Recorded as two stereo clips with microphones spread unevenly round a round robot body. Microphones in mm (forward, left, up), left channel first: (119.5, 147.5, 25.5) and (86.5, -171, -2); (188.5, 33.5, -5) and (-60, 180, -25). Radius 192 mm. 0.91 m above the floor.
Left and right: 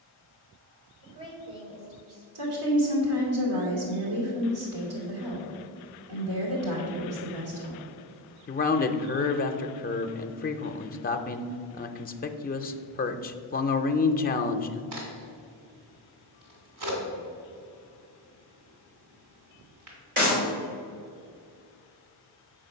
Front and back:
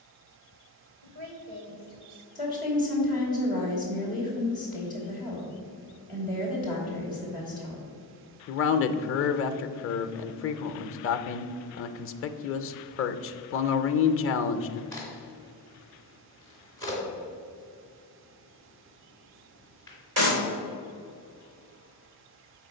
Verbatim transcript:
Such things sometimes arise merely from the state of the help, and there the doctor is the best help. He rounded curve after curve and frequently stopping on a conspicuous perch flung a ringing challenge in.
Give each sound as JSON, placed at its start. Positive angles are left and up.
{"t": 1.0, "sound": "a woman speaking", "azimuth_deg": 180, "distance_m": 2.5}
{"t": 2.4, "sound": "a woman speaking", "azimuth_deg": -115, "distance_m": 2.5}
{"t": 8.5, "sound": "a man speaking", "azimuth_deg": 15, "distance_m": 0.6}
{"t": 14.9, "sound": "a crack", "azimuth_deg": -110, "distance_m": 2.5}
{"t": 20.2, "sound": "a clap", "azimuth_deg": -160, "distance_m": 2.5}